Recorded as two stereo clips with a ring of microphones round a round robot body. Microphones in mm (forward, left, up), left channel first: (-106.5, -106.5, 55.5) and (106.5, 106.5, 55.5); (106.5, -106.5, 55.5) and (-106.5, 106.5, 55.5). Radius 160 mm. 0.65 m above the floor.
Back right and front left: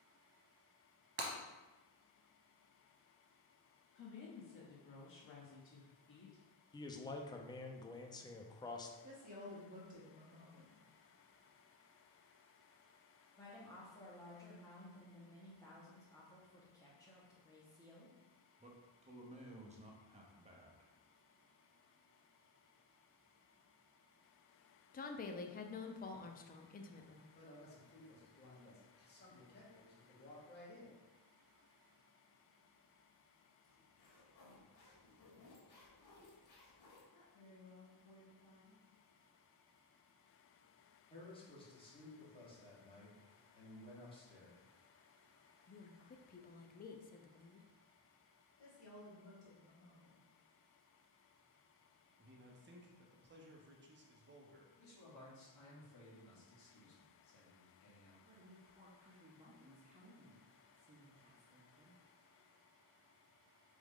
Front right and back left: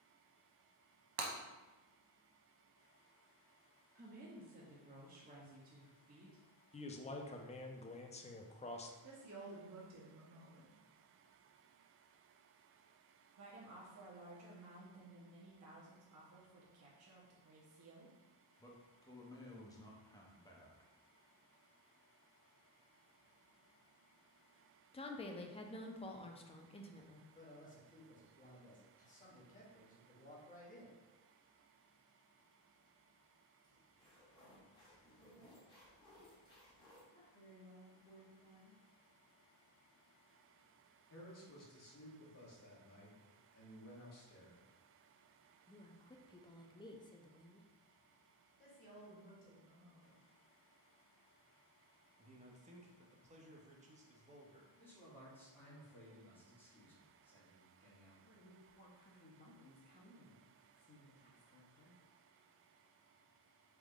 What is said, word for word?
Come in, said the Grosch, rising to her feet. He is like a man glancing across. Descioli looked at him a moment. Write him off for a larger amount than the many thousands offered for the capture of the Gray Seal. But Tolomeo is not half bad. John Bailey had known Paul Armstrong intimately. Well, unless if he was one of some detectives who could walk right in. Harris was to sleep with us that night, and we went upstairs. You are quick people like me, said the woman. Descioli looked at him. You may not think that the pleasure of riches is vulgar. Miss Robarts, I'm afraid you must excuse me, said he, getting up.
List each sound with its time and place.
1.2 s breaking glass: 95° left, 0.7 m
4.0 s a woman speaking: 170° right, 0.8 m
6.7 s a man speaking: 80° right, 0.5 m
9.0 s a woman speaking: 105° left, 1.4 m
13.4 s a woman speaking: 150° left, 1.0 m
18.6 s a man speaking: 15° left, 0.9 m
24.9 s a woman speaking: 100° right, 0.5 m
27.4 s a man speaking: 95° right, 1.4 m
33.6 s a zipper: 120° right, 1.7 m
37.1 s a woman speaking: 110° right, 1.7 m
41.1 s a man speaking: 65° right, 1.4 m
45.7 s a woman speaking: 110° right, 0.5 m
48.6 s a woman speaking: 105° right, 2 m
52.2 s a man speaking: 80° left, 0.8 m
54.8 s a man speaking: 130° right, 2.0 m
58.2 s a woman speaking: 10° right, 1.0 m